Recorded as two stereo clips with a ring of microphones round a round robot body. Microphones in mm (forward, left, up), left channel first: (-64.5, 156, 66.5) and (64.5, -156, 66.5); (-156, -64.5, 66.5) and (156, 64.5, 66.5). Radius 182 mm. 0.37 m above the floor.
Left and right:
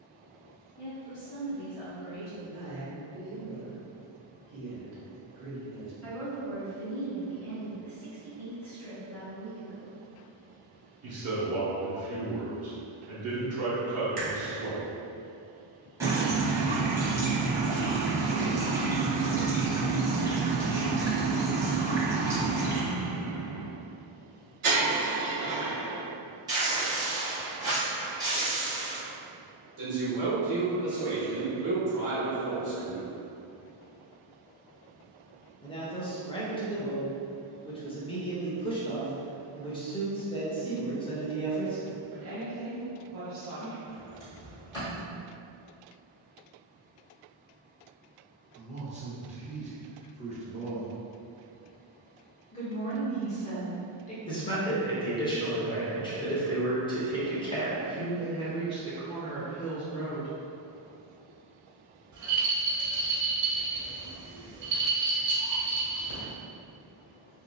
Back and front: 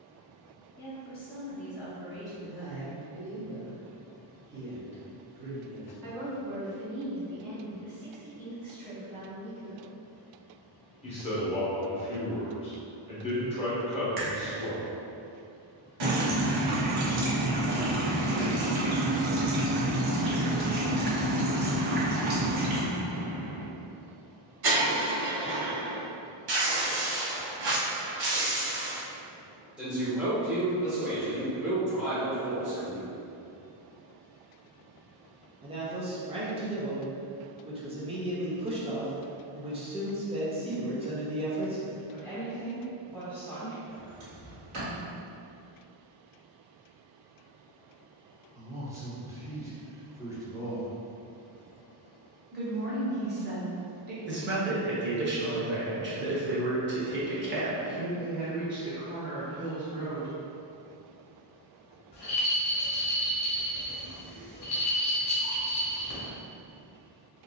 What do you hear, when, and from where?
0.8 s a woman speaking: 155° left, 1.0 m; by 2.3 s 70° left, 0.9 m
2.4 s a man speaking: 45° right, 1.4 m
6.0 s a woman speaking: 30° left, 2.0 m
11.0 s a man speaking: 90° right, 1.2 m
14.2 s a crack: straight ahead, 1.8 m
16.0 s dripping: 15° left, 1.1 m
24.6 s breaking glass: 10° right, 1.8 m
26.5 s tearing paper: 10° left, 1.4 m
29.8 s a man speaking: 65° right, 1.5 m
35.6 s a man speaking: 65° left, 0.8 m
42.1 s a woman speaking: 75° right, 0.9 m
43.9 s a sliding door: 35° left, 1.7 m
48.5 s a man speaking: 45° right, 0.9 m
52.5 s a woman speaking: 55° left, 1.2 m
54.3 s a man speaking: 45° left, 1.1 m
58.2 s a woman speaking: straight ahead, 1.3 m
62.1 s a rattle: 100° right, 1.3 m